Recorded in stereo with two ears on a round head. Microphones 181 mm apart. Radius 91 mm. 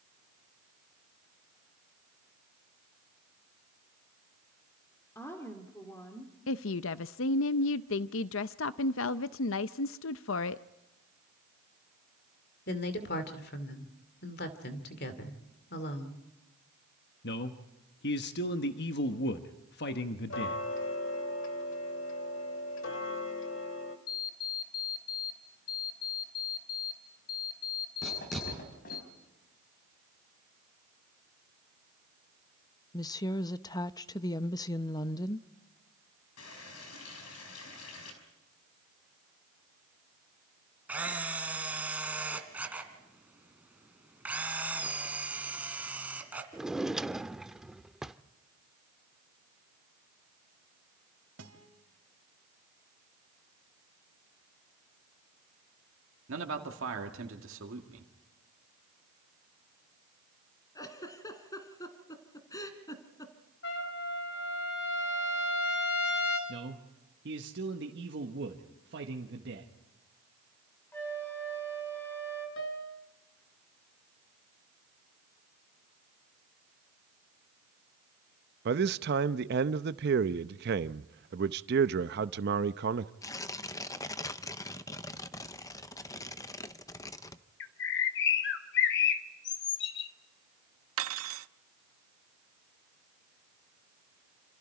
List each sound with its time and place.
5.2 s a woman speaking: 15° left (ahead or behind), 2 m
6.5 s a woman speaking: 70° left (ahead or behind), 0.5 m
12.7 s a woman speaking: 50° left (ahead or behind), 2.5 m
17.2 s a man speaking: 55° left (ahead or behind), 1.2 m
20.3 s ticking: 65° left (ahead or behind), 1.6 m
24.1 s an alarm clock: 50° left (ahead or behind), 4 m
28.0 s writing: centre (ahead or behind), 9.5 m
32.9 s a woman speaking: 20° left (ahead or behind), 0.6 m
36.4 s a running tap: 85° left, 5 m
40.9 s a camera shutter: 10° right (ahead or behind), 2 m
46.5 s a drawer: 5° right (ahead or behind), 0.6 m
51.4 s a guitar: 85° right, 2.5 m
56.3 s a man speaking: 70° right (ahead or behind), 2 m
60.8 s a giggle: 20° left (ahead or behind), 2 m
63.6 s a trumpet: 60° left (ahead or behind), 6 m
66.5 s a man speaking: 60° right (ahead or behind), 1.6 m
70.9 s a flute: 10° left (ahead or behind), 5.5 m
72.6 s a piano: 65° left (ahead or behind), 2.5 m
78.7 s a man speaking: 50° right (ahead or behind), 0.6 m
83.2 s tearing paper: 15° left (ahead or behind), 0.7 m
87.6 s a bird: 60° left (ahead or behind), 1.2 m
91.0 s cutlery clinking: 75° right (ahead or behind), 0.6 m